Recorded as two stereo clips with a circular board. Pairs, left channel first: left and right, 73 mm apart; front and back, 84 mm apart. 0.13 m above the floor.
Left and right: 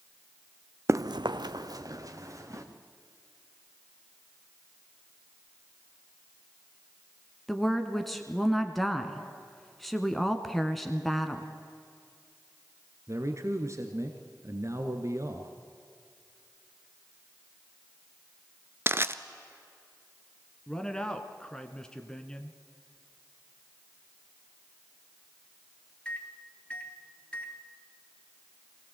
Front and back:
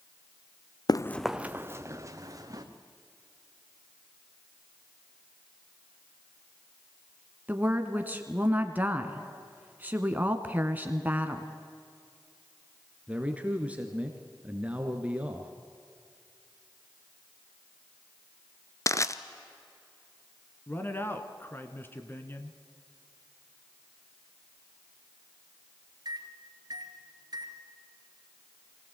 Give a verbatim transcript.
The word which will not die, should we all perish in battle. Very true, said Mick, and now we'll be off. Run it out, cried Mister Benyon.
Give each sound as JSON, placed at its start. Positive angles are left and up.
{"t": 0.9, "sound": "running footsteps", "azimuth_deg": -40, "distance_m": 0.6}
{"t": 7.5, "sound": "a woman speaking", "azimuth_deg": 175, "distance_m": 1.1}
{"t": 13.1, "sound": "a man speaking", "azimuth_deg": -110, "distance_m": 1.7}
{"t": 18.9, "sound": "crushing", "azimuth_deg": -40, "distance_m": 0.7}
{"t": 20.7, "sound": "a man speaking", "azimuth_deg": 20, "distance_m": 1.5}
{"t": 26.1, "sound": "a microwave", "azimuth_deg": 160, "distance_m": 1.9}